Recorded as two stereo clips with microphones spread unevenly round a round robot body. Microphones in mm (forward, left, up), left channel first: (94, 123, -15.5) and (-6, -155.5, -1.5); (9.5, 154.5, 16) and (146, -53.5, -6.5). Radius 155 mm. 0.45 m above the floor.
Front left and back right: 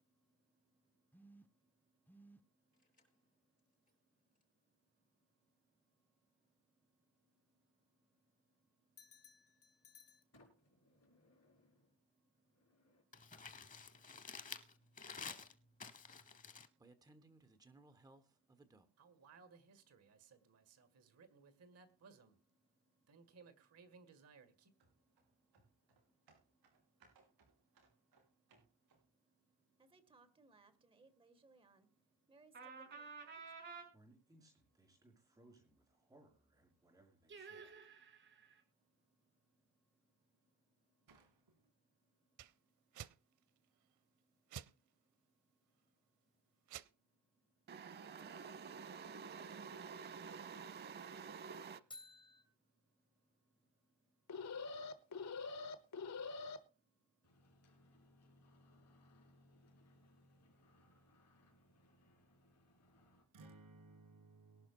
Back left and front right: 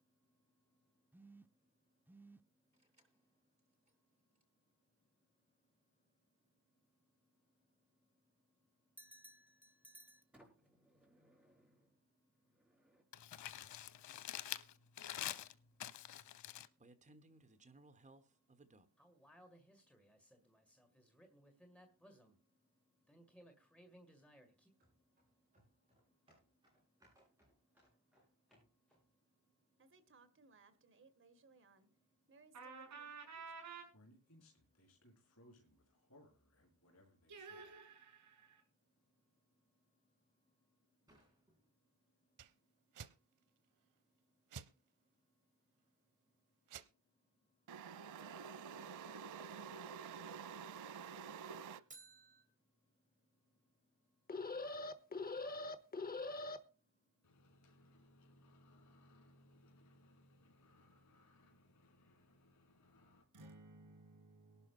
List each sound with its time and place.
1.1 s a phone buzzing: straight ahead, 0.6 m
2.7 s keys jangling: 5° left, 7 m
9.0 s a bell: 25° left, 1.7 m
10.3 s a sliding door: 30° left, 4.5 m
13.1 s crumpling: 135° left, 0.5 m
16.8 s a man speaking: 35° right, 1.2 m
19.0 s a man speaking: 150° right, 1.8 m
24.8 s running footsteps: 120° right, 6 m; by 29.1 s 150° right, 6 m
29.8 s a woman speaking: 40° right, 1.8 m
32.5 s a trumpet: 55° right, 6 m
33.9 s a man speaking: 170° left, 4.5 m
37.3 s singing: 55° right, 2.5 m
41.1 s a sliding door: 135° right, 3 m
42.4 s a whoosh: 75° right, 0.7 m
47.7 s boiling: 50° right, 0.7 m
51.9 s a buzzer: straight ahead, 2.5 m
54.3 s an alarm: 75° left, 1.2 m
57.2 s a microwave: 115° left, 3.5 m
63.3 s a guitar: 85° right, 3 m